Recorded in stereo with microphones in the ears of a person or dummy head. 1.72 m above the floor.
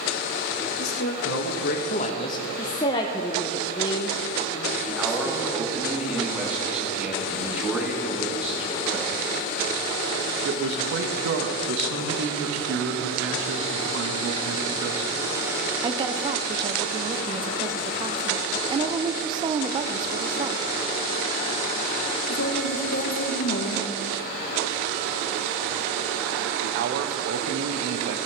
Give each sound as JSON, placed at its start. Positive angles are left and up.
{"t": 0.8, "sound": "a man speaking", "side_deg": 70, "distance_m": 2.5}
{"t": 2.6, "sound": "a woman speaking", "side_deg": 25, "distance_m": 1.0}
{"t": 4.8, "sound": "a man speaking", "side_deg": -5, "distance_m": 2.5}
{"t": 10.4, "sound": "a man speaking", "side_deg": -70, "distance_m": 1.8}
{"t": 15.8, "sound": "a woman speaking", "side_deg": -25, "distance_m": 0.9}
{"t": 22.3, "sound": "a woman speaking", "side_deg": 55, "distance_m": 1.7}
{"t": 26.6, "sound": "a man speaking", "side_deg": -50, "distance_m": 0.8}